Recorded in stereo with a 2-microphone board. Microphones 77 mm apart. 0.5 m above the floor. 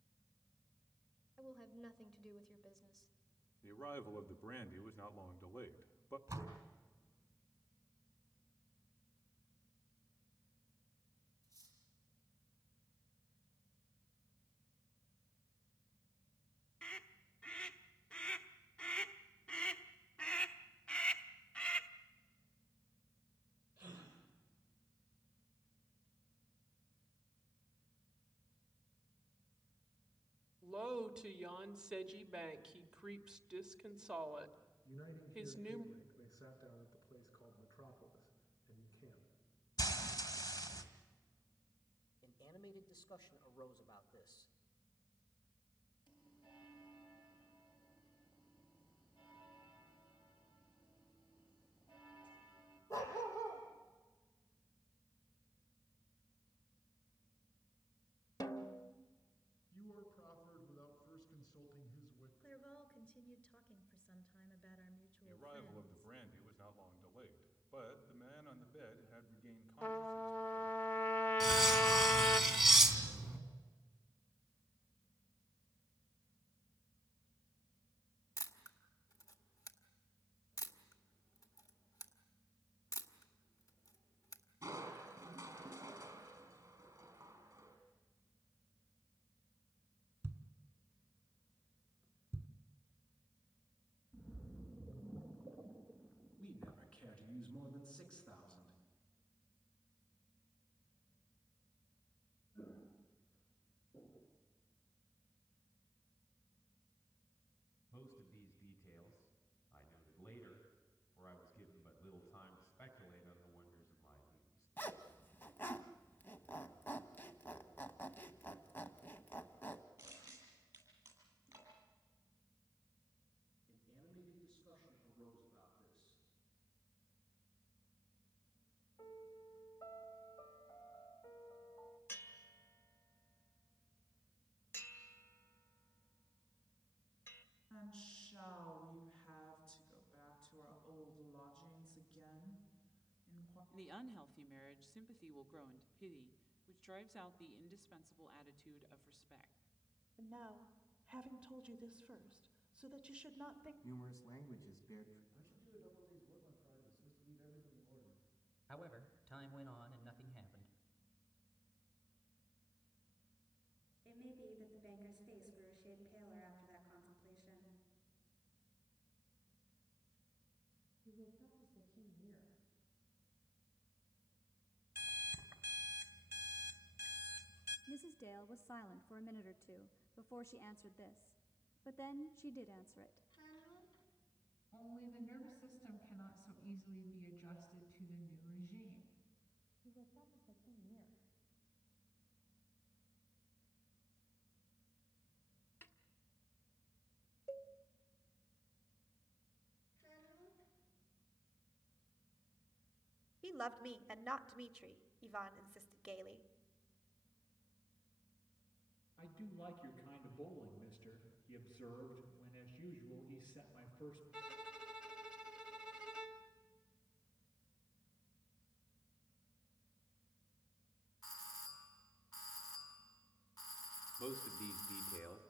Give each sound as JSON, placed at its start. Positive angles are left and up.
{"t": 1.4, "sound": "a woman speaking", "side_deg": 5, "distance_m": 2.0}
{"t": 3.6, "sound": "a man speaking", "side_deg": 30, "distance_m": 1.4}
{"t": 6.3, "sound": "a door slam", "side_deg": -35, "distance_m": 4.0}
{"t": 11.4, "sound": "cutlery clinking", "side_deg": 45, "distance_m": 7.0}
{"t": 16.8, "sound": "a scream", "side_deg": 10, "distance_m": 1.0}
{"t": 23.8, "sound": "a gasp", "side_deg": -25, "distance_m": 6.5}
{"t": 30.6, "sound": "a woman speaking", "side_deg": -10, "distance_m": 1.7}
{"t": 34.9, "sound": "a man speaking", "side_deg": 55, "distance_m": 5.5}
{"t": 39.8, "sound": "frying", "side_deg": 55, "distance_m": 2.0}
{"t": 42.2, "sound": "a man speaking", "side_deg": 65, "distance_m": 1.7}
{"t": 46.1, "sound": "a bell", "side_deg": 85, "distance_m": 9.5}
{"t": 52.9, "sound": "a dog barking", "side_deg": 40, "distance_m": 5.5}
{"t": 58.4, "sound": "a snare drum", "side_deg": 55, "distance_m": 1.4}
{"t": 59.7, "sound": "a man speaking", "side_deg": 50, "distance_m": 5.5}
{"t": 62.4, "sound": "a woman speaking", "side_deg": 20, "distance_m": 2.0}
{"t": 65.2, "sound": "a man speaking", "side_deg": 5, "distance_m": 2.5}
{"t": 69.8, "sound": "a trumpet", "side_deg": 20, "distance_m": 1.2}
{"t": 71.4, "sound": "cutlery clinking", "side_deg": 0, "distance_m": 3.0}
{"t": 78.4, "sound": "a camera shutter", "side_deg": 50, "distance_m": 1.8}
{"t": 84.6, "sound": "crushing", "side_deg": -35, "distance_m": 5.5}
{"t": 90.2, "sound": "a thud", "side_deg": -35, "distance_m": 1.3}
{"t": 94.1, "sound": "a splash", "side_deg": 10, "distance_m": 1.7}
{"t": 96.4, "sound": "a man speaking", "side_deg": 10, "distance_m": 7.0}
{"t": 102.5, "sound": "footsteps", "side_deg": 40, "distance_m": 6.5}
{"t": 107.9, "sound": "a man speaking", "side_deg": 45, "distance_m": 4.0}
{"t": 114.8, "sound": "a zipper", "side_deg": 25, "distance_m": 1.3}
{"t": 120.0, "sound": "crushing", "side_deg": -30, "distance_m": 10.0}
{"t": 123.7, "sound": "a man speaking", "side_deg": 10, "distance_m": 8.0}
{"t": 129.0, "sound": "a piano", "side_deg": 50, "distance_m": 1.7}
{"t": 132.1, "sound": "a bell", "side_deg": 30, "distance_m": 1.7}
{"t": 137.7, "sound": "a woman speaking", "side_deg": 10, "distance_m": 7.0}
{"t": 143.7, "sound": "a woman speaking", "side_deg": 0, "distance_m": 1.0}
{"t": 150.2, "sound": "a woman speaking", "side_deg": -15, "distance_m": 1.6}
{"t": 153.8, "sound": "a man speaking", "side_deg": 45, "distance_m": 3.5}
{"t": 155.3, "sound": "a man speaking", "side_deg": -30, "distance_m": 9.0}
{"t": 158.7, "sound": "a man speaking", "side_deg": 20, "distance_m": 1.5}
{"t": 164.1, "sound": "a woman speaking", "side_deg": -5, "distance_m": 9.5}
{"t": 171.1, "sound": "a woman speaking", "side_deg": 30, "distance_m": 8.5}
{"t": 174.9, "sound": "an alarm clock", "side_deg": -35, "distance_m": 2.0}
{"t": 177.9, "sound": "a woman speaking", "side_deg": 35, "distance_m": 0.7}
{"t": 183.3, "sound": "a child speaking", "side_deg": 80, "distance_m": 3.0}
{"t": 184.7, "sound": "a woman speaking", "side_deg": 45, "distance_m": 5.0}
{"t": 189.8, "sound": "a woman speaking", "side_deg": 45, "distance_m": 3.5}
{"t": 195.8, "sound": "a snare drum", "side_deg": 30, "distance_m": 1.3}
{"t": 197.5, "sound": "a cowbell", "side_deg": 45, "distance_m": 2.5}
{"t": 200.0, "sound": "a child speaking", "side_deg": 40, "distance_m": 7.5}
{"t": 203.4, "sound": "a woman speaking", "side_deg": -5, "distance_m": 0.9}
{"t": 209.2, "sound": "a man speaking", "side_deg": 80, "distance_m": 7.5}
{"t": 214.3, "sound": "a violin", "side_deg": -10, "distance_m": 1.7}
{"t": 221.2, "sound": "a doorbell", "side_deg": 55, "distance_m": 5.0}
{"t": 224.2, "sound": "a man speaking", "side_deg": 20, "distance_m": 1.4}